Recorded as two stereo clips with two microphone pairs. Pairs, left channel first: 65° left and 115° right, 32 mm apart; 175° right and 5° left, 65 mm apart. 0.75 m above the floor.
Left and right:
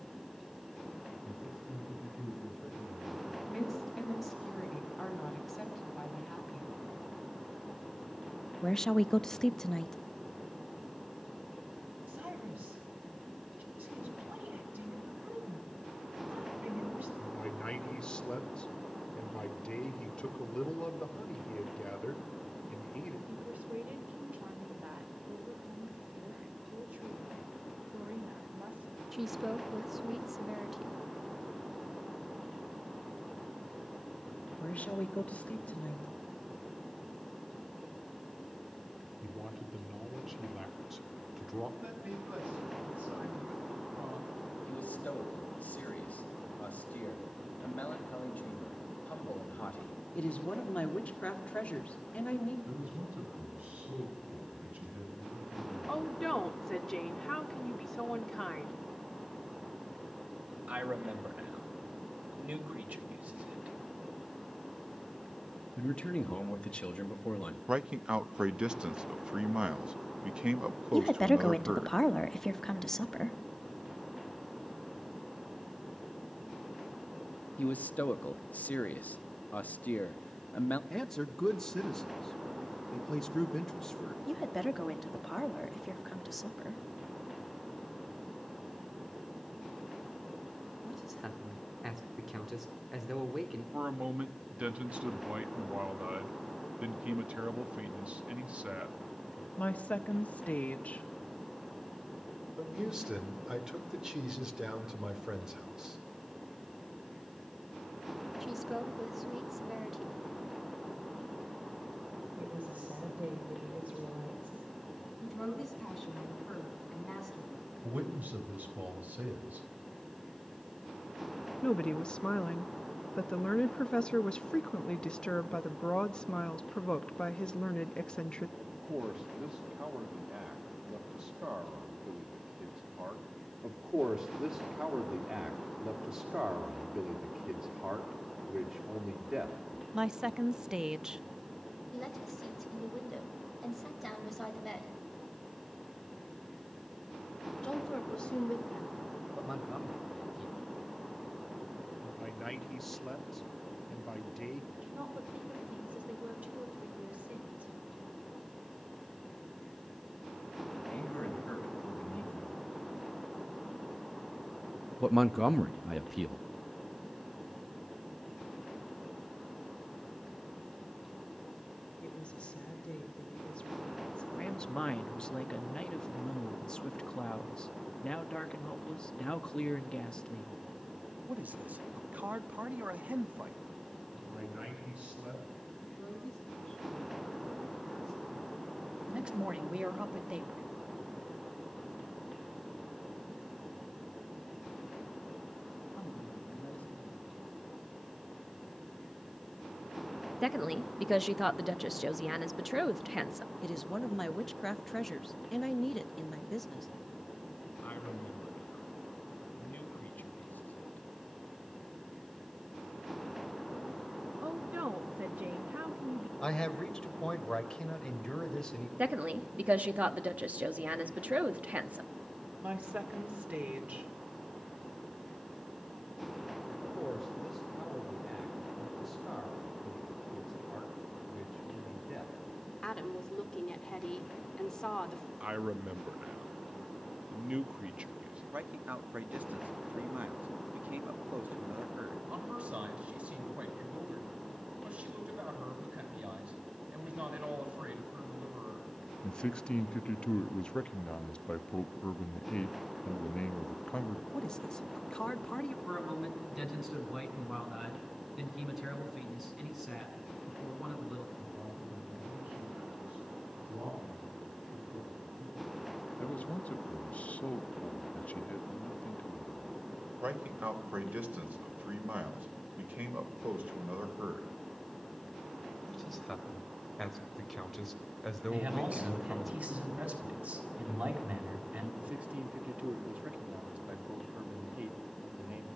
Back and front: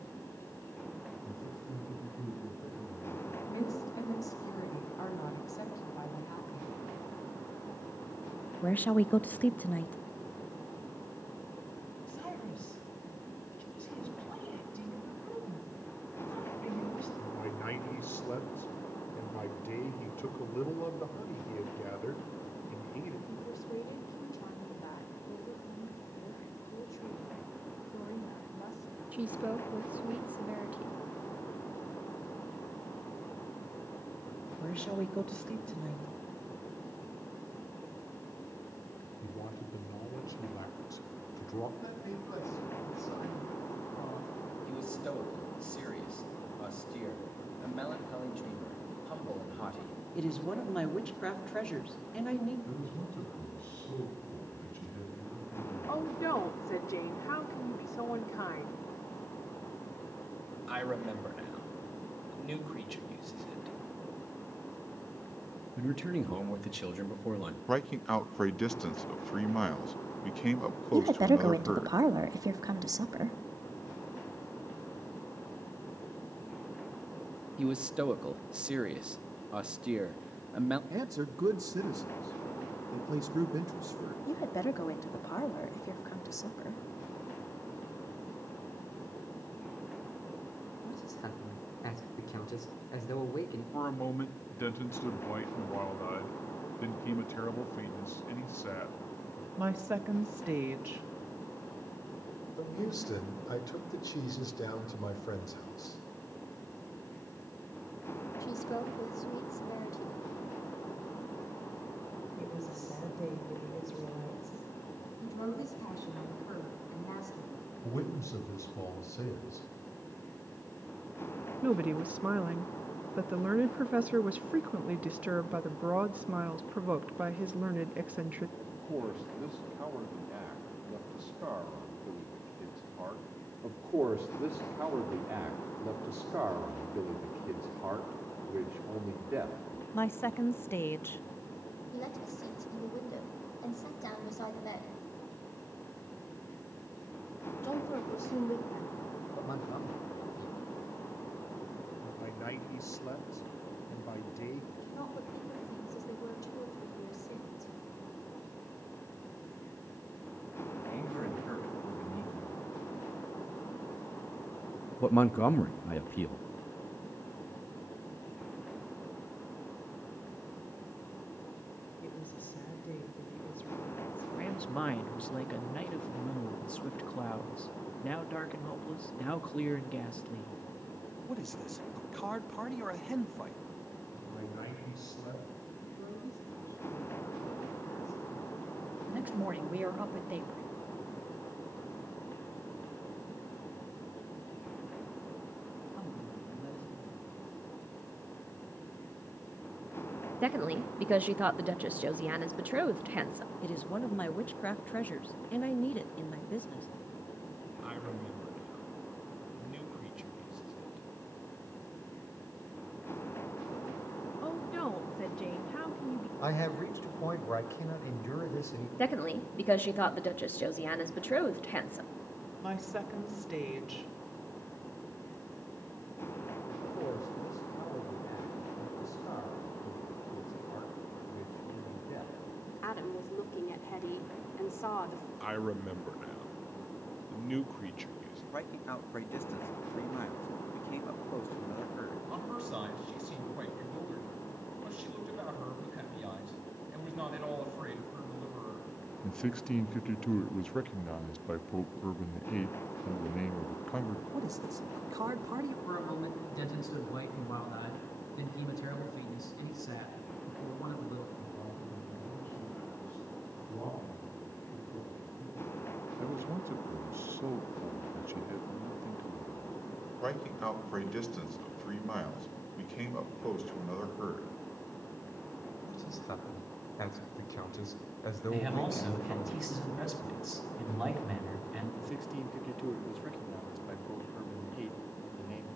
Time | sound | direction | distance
1.2 | a man speaking | straight behind | 8 m
3.5 | a woman speaking | 155° left | 6 m
8.6 | a woman speaking | 135° left | 0.5 m
12.1 | a woman speaking | 110° right | 5.5 m
17.2 | a man speaking | 125° left | 2.5 m
23.3 | a woman speaking | 150° right | 2.5 m
29.1 | a woman speaking | 40° right | 1.0 m
34.6 | a woman speaking | 110° left | 2.5 m
39.2 | a man speaking | 165° left | 2.5 m
41.8 | a man speaking | 140° right | 6 m
44.6 | a man speaking | 105° left | 4.5 m
50.1 | a woman speaking | 105° left | 1.8 m
52.6 | a man speaking | 115° right | 9.5 m
55.9 | a woman speaking | 145° left | 1.6 m
60.7 | a man speaking | 85° right | 3.5 m
65.8 | a man speaking | 100° left | 1.2 m
67.7 | a man speaking | 105° right | 0.7 m
70.9 | a woman speaking | 10° right | 0.9 m
77.6 | a man speaking | 75° left | 0.8 m
80.9 | a man speaking | 20° right | 0.9 m
84.3 | a woman speaking | 160° left | 1.2 m
90.8 | a man speaking | 165° left | 1.6 m
93.7 | a man speaking | 145° right | 1.5 m
99.6 | a woman speaking | 60° left | 1.1 m
102.6 | a man speaking | 175° left | 3 m
108.4 | a woman speaking | 165° left | 1.7 m
112.4 | a woman speaking | 90° right | 4 m
115.2 | a woman speaking | 155° left | 7.5 m
117.8 | a man speaking | 140° right | 4 m
121.6 | a woman speaking | 45° left | 0.5 m
128.6 | a man speaking | 70° right | 1.5 m
133.6 | a man speaking | 60° right | 2 m
139.9 | a woman speaking | 165° right | 0.5 m
141.9 | a woman speaking | 160° left | 5 m
147.6 | a woman speaking | 130° left | 2 m
149.3 | a man speaking | 165° left | 3.5 m
152.0 | a man speaking | 150° left | 1.3 m
154.7 | a woman speaking | 150° right | 2.5 m
160.9 | a man speaking | 120° left | 5.5 m
165.0 | a man speaking | 170° left | 0.6 m
172.0 | a woman speaking | 120° left | 3 m
174.4 | a man speaking | 120° left | 1.2 m
181.3 | a man speaking | 95° right | 0.8 m
184.1 | a man speaking | 165° right | 9.5 m
185.8 | a woman speaking | 155° left | 10 m
189.1 | a man speaking | 60° right | 1.8 m
195.9 | a man speaking | 110° left | 6 m
200.4 | a woman speaking | 35° right | 0.6 m
203.6 | a woman speaking | 150° left | 0.6 m
207.8 | a man speaking | 80° left | 4 m
214.4 | a woman speaking | 105° right | 0.7 m
216.4 | a man speaking | 140° left | 3 m
219.0 | a woman speaking | 130° right | 1.5 m
222.6 | a woman speaking | 85° right | 2.5 m
226.7 | a man speaking | 155° left | 3 m
232.8 | a woman speaking | 135° left | 1.6 m
235.4 | a man speaking | 95° right | 0.9 m
238.5 | a man speaking | 130° right | 1.1 m
242.3 | a man speaking | 75° right | 6 m
249.2 | a man speaking | 110° left | 0.7 m
254.3 | a man speaking | straight ahead | 0.8 m
255.8 | a man speaking | 160° left | 6.5 m
261.4 | a man speaking | 115° right | 7.5 m
266.2 | a man speaking | 40° left | 0.9 m
270.2 | a man speaking | 100° right | 3.5 m
275.8 | a man speaking | 155° left | 3.5 m
278.5 | a man speaking | 85° right | 6.5 m
281.9 | a man speaking | 85° right | 1.7 m